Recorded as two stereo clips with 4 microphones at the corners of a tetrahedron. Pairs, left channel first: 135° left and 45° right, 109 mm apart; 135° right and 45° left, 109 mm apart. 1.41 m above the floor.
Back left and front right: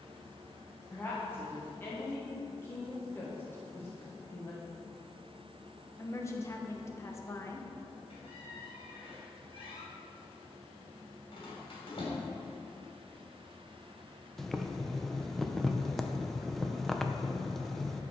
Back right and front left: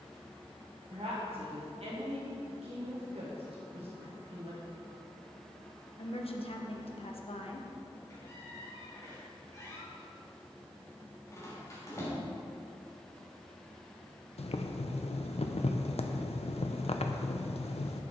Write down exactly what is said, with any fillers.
Perhaps it was the enemy king's ghost who was a merchant happening to pass by.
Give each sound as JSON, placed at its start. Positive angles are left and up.
{"t": 0.9, "sound": "a woman speaking", "azimuth_deg": 70, "distance_m": 1.4}
{"t": 6.0, "sound": "a woman speaking", "azimuth_deg": -160, "distance_m": 1.0}
{"t": 8.1, "sound": "a squeak", "azimuth_deg": 165, "distance_m": 3.0}
{"t": 14.4, "sound": "boiling", "azimuth_deg": -140, "distance_m": 0.5}